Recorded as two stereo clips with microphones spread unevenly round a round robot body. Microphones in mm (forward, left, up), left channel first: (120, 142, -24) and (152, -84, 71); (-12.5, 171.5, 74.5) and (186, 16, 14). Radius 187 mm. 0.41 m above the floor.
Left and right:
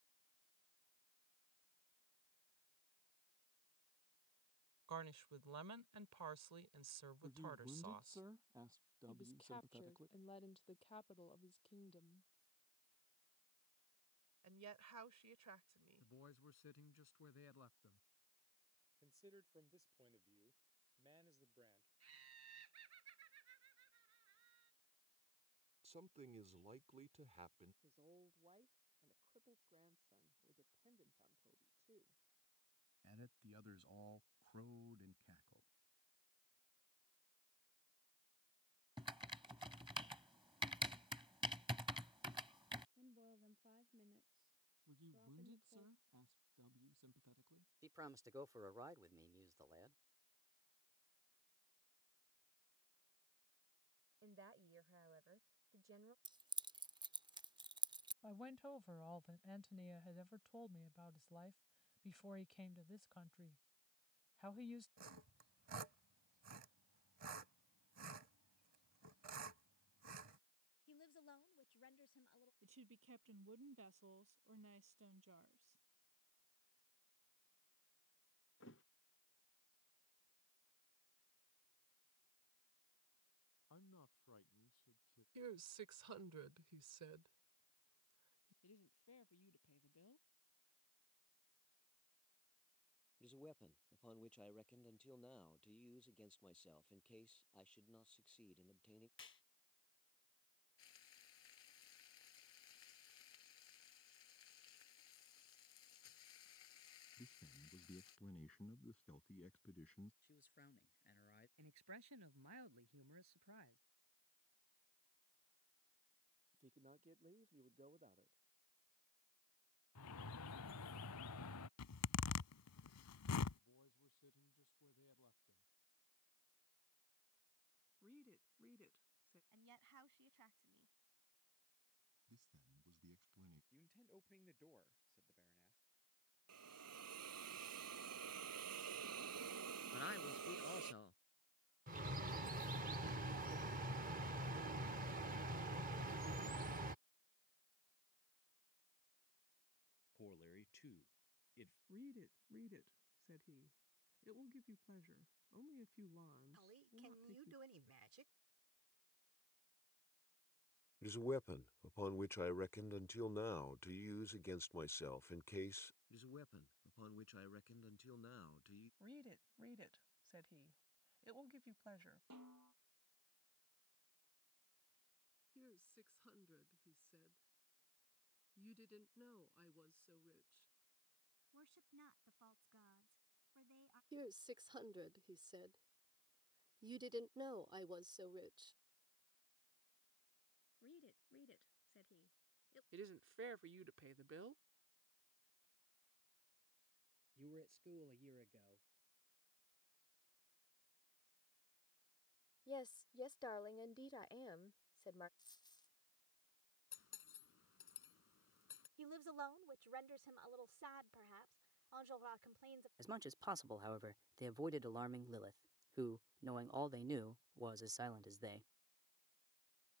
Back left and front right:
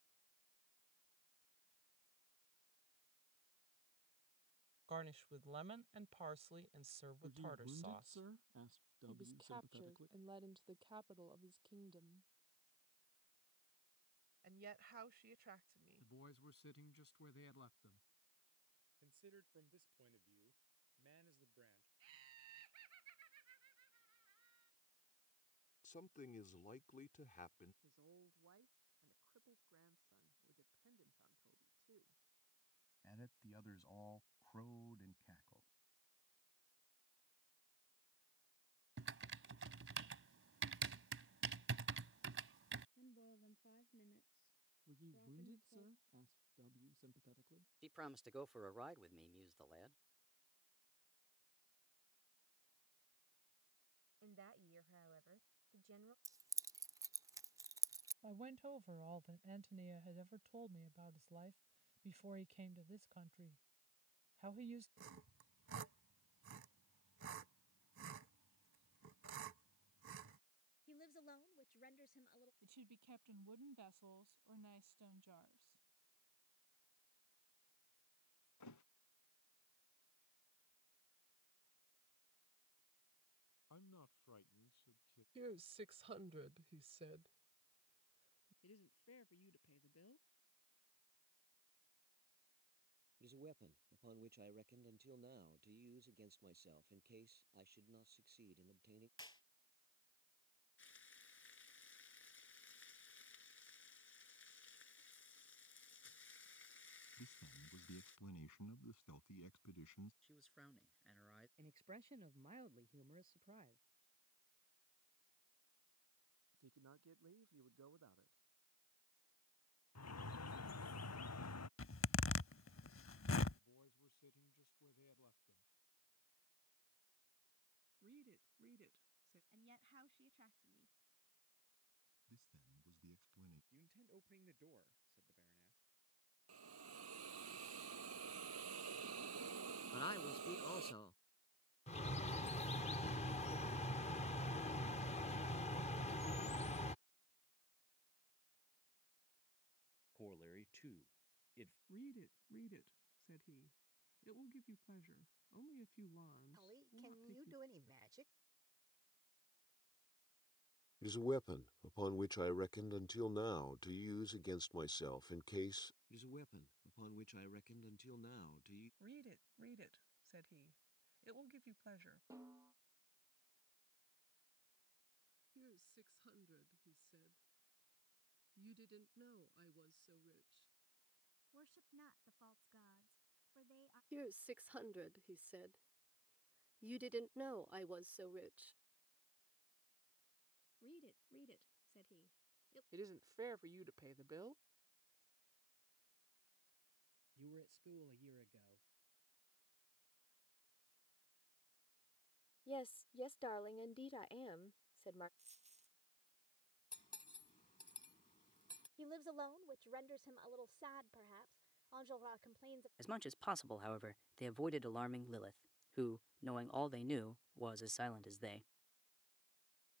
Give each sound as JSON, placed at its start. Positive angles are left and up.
{"t": 4.9, "sound": "a woman speaking", "azimuth_deg": -95}
{"t": 7.2, "sound": "a man speaking", "azimuth_deg": -5}
{"t": 9.1, "sound": "a woman speaking", "azimuth_deg": 35}
{"t": 14.4, "sound": "a woman speaking", "azimuth_deg": -80}
{"t": 16.0, "sound": "a man speaking", "azimuth_deg": 110}
{"t": 19.0, "sound": "a man speaking", "azimuth_deg": -15}
{"t": 22.0, "sound": "laughter", "azimuth_deg": -75}
{"t": 25.8, "sound": "a man speaking", "azimuth_deg": -165}
{"t": 27.8, "sound": "a woman speaking", "azimuth_deg": -20}
{"t": 33.0, "sound": "a man speaking", "azimuth_deg": -135}
{"t": 39.0, "sound": "typing on a keyboard", "azimuth_deg": -5}
{"t": 43.0, "sound": "a woman speaking", "azimuth_deg": -155}
{"t": 44.9, "sound": "a man speaking", "azimuth_deg": -105}
{"t": 47.8, "sound": "a man speaking", "azimuth_deg": 25}
{"t": 54.2, "sound": "a woman speaking", "azimuth_deg": -40}
{"t": 56.2, "sound": "keys jangling", "azimuth_deg": 10}
{"t": 58.2, "sound": "a woman speaking", "azimuth_deg": 20}
{"t": 65.0, "sound": "sawing", "azimuth_deg": -80}
{"t": 70.9, "sound": "a woman speaking", "azimuth_deg": 90}
{"t": 72.6, "sound": "a woman speaking", "azimuth_deg": -60}
{"t": 78.6, "sound": "a thud", "azimuth_deg": 150}
{"t": 83.7, "sound": "a man speaking", "azimuth_deg": 130}
{"t": 85.3, "sound": "a woman speaking", "azimuth_deg": -95}
{"t": 88.6, "sound": "a woman speaking", "azimuth_deg": 120}
{"t": 93.2, "sound": "a man speaking", "azimuth_deg": 10}
{"t": 99.2, "sound": "a clap", "azimuth_deg": 70}
{"t": 100.8, "sound": "frying", "azimuth_deg": 110}
{"t": 107.2, "sound": "a man speaking", "azimuth_deg": 180}
{"t": 110.2, "sound": "a man speaking", "azimuth_deg": 55}
{"t": 111.6, "sound": "a man speaking", "azimuth_deg": -110}
{"t": 116.5, "sound": "a man speaking", "azimuth_deg": -25}
{"t": 120.0, "sound": "a bird", "azimuth_deg": 125}
{"t": 121.8, "sound": "a zipper", "azimuth_deg": 105}
{"t": 123.5, "sound": "a man speaking", "azimuth_deg": 130}
{"t": 128.0, "sound": "a woman speaking", "azimuth_deg": 5}
{"t": 129.5, "sound": "a woman speaking", "azimuth_deg": -105}
{"t": 132.3, "sound": "a man speaking", "azimuth_deg": -75}
{"t": 133.7, "sound": "a man speaking", "azimuth_deg": 10}
{"t": 136.5, "sound": "a hiss", "azimuth_deg": -85}
{"t": 139.9, "sound": "a man speaking", "azimuth_deg": 70}
{"t": 141.9, "sound": "a bird", "azimuth_deg": -150}
{"t": 150.2, "sound": "a man speaking", "azimuth_deg": 60}
{"t": 151.9, "sound": "a woman speaking", "azimuth_deg": -150}
{"t": 156.5, "sound": "a man speaking", "azimuth_deg": -90}
{"t": 161.0, "sound": "a man speaking", "azimuth_deg": 60}
{"t": 166.1, "sound": "a man speaking", "azimuth_deg": 90}
{"t": 169.0, "sound": "a woman speaking", "azimuth_deg": 0}
{"t": 172.3, "sound": "a snare drum", "azimuth_deg": -120}
{"t": 175.6, "sound": "a woman speaking", "azimuth_deg": 5}
{"t": 181.5, "sound": "a woman speaking", "azimuth_deg": -80}
{"t": 184.1, "sound": "a woman speaking", "azimuth_deg": 15}
{"t": 190.8, "sound": "a woman speaking", "azimuth_deg": 75}
{"t": 192.9, "sound": "a woman speaking", "azimuth_deg": -70}
{"t": 197.4, "sound": "a man speaking", "azimuth_deg": -25}
{"t": 202.7, "sound": "a woman speaking", "azimuth_deg": 65}
{"t": 205.4, "sound": "a dropped coin", "azimuth_deg": 25}
{"t": 206.9, "sound": "cutlery clinking", "azimuth_deg": 80}
{"t": 209.0, "sound": "a woman speaking", "azimuth_deg": -90}
{"t": 213.0, "sound": "a man speaking", "azimuth_deg": 25}